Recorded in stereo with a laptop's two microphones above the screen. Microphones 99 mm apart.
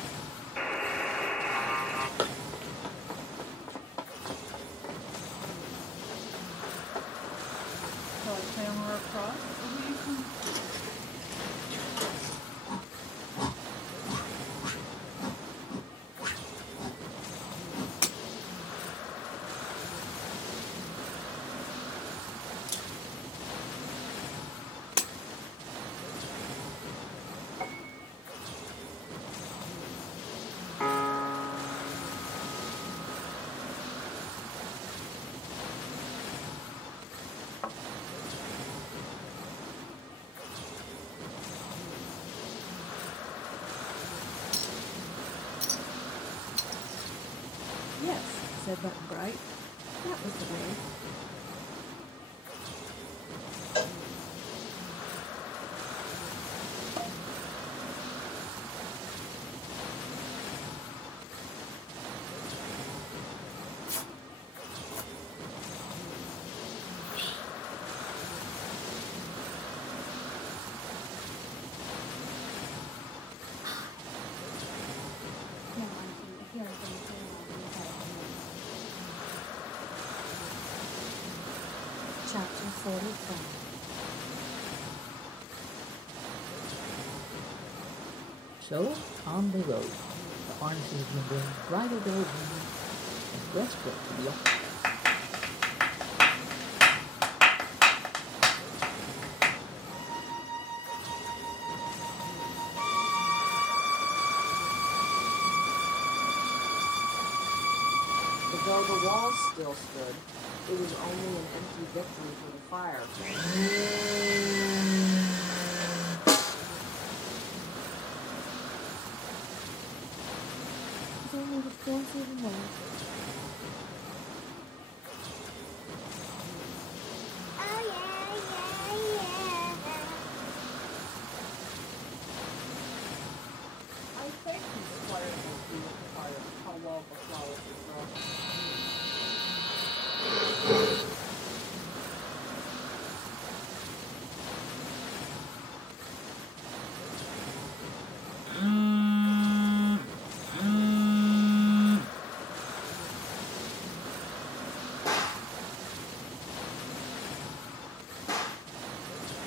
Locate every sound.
0.6 s a buzzer: 5° left (ahead or behind), 0.5 m
2.2 s running footsteps: 15° right (ahead or behind), 1.0 m; by 7.9 s 60° left (ahead or behind), 3 m
8.2 s a woman speaking: 15° left (ahead or behind), 1.6 m
10.4 s footsteps: 40° right (ahead or behind), 1.2 m; by 12.6 s 30° left (ahead or behind), 2.5 m
12.7 s a whoosh: 40° left (ahead or behind), 1.3 m
18.0 s breaking glass: 60° left (ahead or behind), 3 m
22.7 s a camera shutter: 40° left (ahead or behind), 2.5 m
25.0 s breaking glass: 55° right (ahead or behind), 1.3 m
27.6 s a piano: 60° right (ahead or behind), 1.1 m
30.8 s a piano: 10° left (ahead or behind), 1.0 m
37.6 s a thud: 25° left (ahead or behind), 1.1 m
44.5 s a clink: 85° right, 0.6 m
48.0 s a woman speaking: 25° left (ahead or behind), 0.6 m
53.8 s a cowbell: 60° left (ahead or behind), 2.5 m
57.0 s dishes clattering: 50° right (ahead or behind), 0.9 m
63.5 s tearing paper: 30° left (ahead or behind), 2.5 m
67.0 s whispering: 15° left (ahead or behind), 1.7 m
73.6 s whispering: 35° right (ahead or behind), 0.8 m
75.7 s a woman speaking: 70° left (ahead or behind), 3.5 m
82.3 s a woman speaking: 35° right (ahead or behind), 0.6 m
88.6 s a man speaking: 45° right (ahead or behind), 0.6 m
94.5 s a clap: 5° left (ahead or behind), 1.6 m
99.9 s a violin: 70° left (ahead or behind), 3 m
102.8 s a violin: 20° right (ahead or behind), 0.6 m
108.5 s a woman speaking: 45° left (ahead or behind), 2 m
113.2 s a blender: 5° right (ahead or behind), 1.1 m
116.3 s a snare drum: 30° left (ahead or behind), 0.8 m
121.2 s a woman speaking: 55° left (ahead or behind), 0.6 m
127.6 s singing: 20° left (ahead or behind), 0.6 m
134.2 s a woman speaking: 45° left (ahead or behind), 1.1 m
138.2 s a buzzer: 70° left (ahead or behind), 1.2 m
140.2 s breathing: 35° right (ahead or behind), 0.8 m
148.5 s a phone buzzing: 55° right (ahead or behind), 0.6 m
155.1 s a gunshot: 35° left (ahead or behind), 1.0 m